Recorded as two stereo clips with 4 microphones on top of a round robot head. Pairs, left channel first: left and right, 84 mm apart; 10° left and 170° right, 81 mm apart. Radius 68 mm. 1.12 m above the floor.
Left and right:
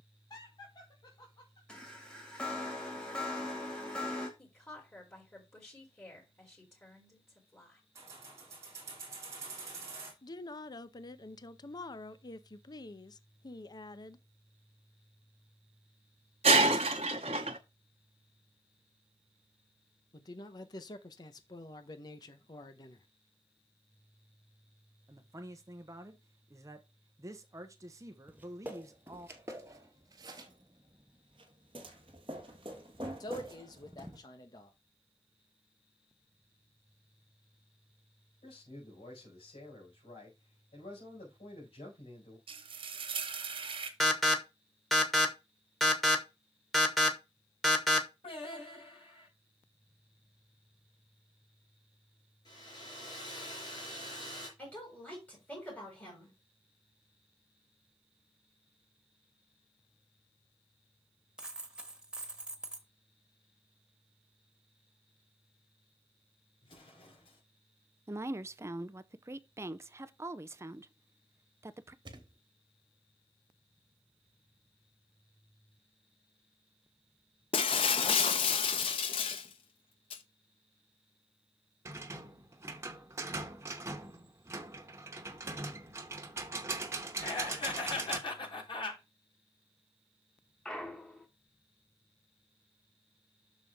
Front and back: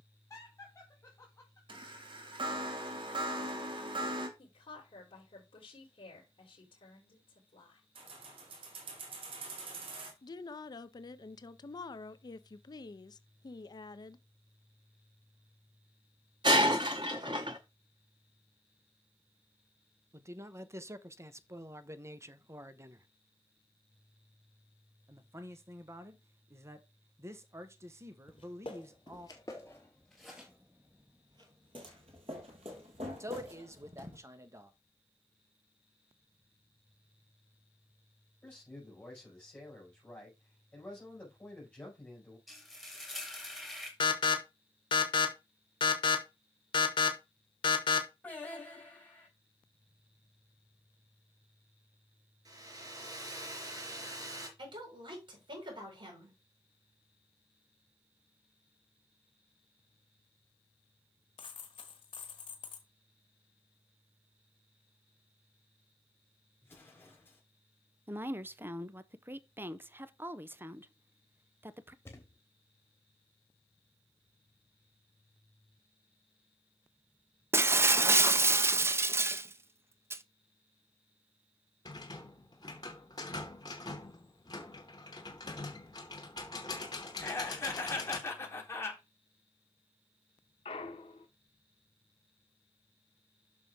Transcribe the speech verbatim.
He caught her by her bushy hair as she turned to fly. "Do not open it until tomorrow, if you please," he added. But do not let this circumstance spoil our good nature or our dinner. And the funniest thing about it is that this arch deceiver believes all... So it is with that china doll. Chris knew the voice of the sailor was right and was on the point of jumping into... I don't like to think about him. The miners found what the great banks have always found, that the... Pr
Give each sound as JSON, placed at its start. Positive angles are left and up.
{"t": 0.3, "sound": "laughter", "azimuth_deg": 55, "distance_m": 1.8}
{"t": 1.7, "sound": "a chime", "azimuth_deg": 170, "distance_m": 1.9}
{"t": 4.4, "sound": "a woman speaking", "azimuth_deg": 25, "distance_m": 3.5}
{"t": 8.0, "sound": "keys jangling", "azimuth_deg": -155, "distance_m": 2.5}
{"t": 10.2, "sound": "a woman speaking", "azimuth_deg": 50, "distance_m": 0.7}
{"t": 16.4, "sound": "breaking glass", "azimuth_deg": -120, "distance_m": 0.8}
{"t": 20.1, "sound": "a man speaking", "azimuth_deg": 135, "distance_m": 0.9}
{"t": 25.1, "sound": "a man speaking", "azimuth_deg": -125, "distance_m": 1.0}
{"t": 28.3, "sound": "footsteps", "azimuth_deg": -20, "distance_m": 1.6}
{"t": 33.2, "sound": "a man speaking", "azimuth_deg": 135, "distance_m": 1.4}
{"t": 38.4, "sound": "a man speaking", "azimuth_deg": 80, "distance_m": 5.0}
{"t": 42.5, "sound": "frying", "azimuth_deg": -85, "distance_m": 1.4}
{"t": 44.0, "sound": "an alarm", "azimuth_deg": 0, "distance_m": 1.8}
{"t": 48.2, "sound": "singing", "azimuth_deg": 80, "distance_m": 5.0}
{"t": 52.5, "sound": "a hair dryer", "azimuth_deg": 145, "distance_m": 4.5}
{"t": 54.6, "sound": "a woman speaking", "azimuth_deg": 165, "distance_m": 5.0}
{"t": 61.4, "sound": "a dropped coin", "azimuth_deg": -15, "distance_m": 1.1}
{"t": 66.6, "sound": "an explosion", "azimuth_deg": 75, "distance_m": 4.5}
{"t": 68.1, "sound": "a woman speaking", "azimuth_deg": -125, "distance_m": 0.6}
{"t": 72.0, "sound": "a thud", "azimuth_deg": -60, "distance_m": 1.3}
{"t": 77.5, "sound": "breaking glass", "azimuth_deg": 130, "distance_m": 0.6}
{"t": 81.8, "sound": "a rattle", "azimuth_deg": -45, "distance_m": 0.9}
{"t": 87.2, "sound": "laughter", "azimuth_deg": 70, "distance_m": 3.5}
{"t": 90.7, "sound": "a clunk", "azimuth_deg": 10, "distance_m": 1.1}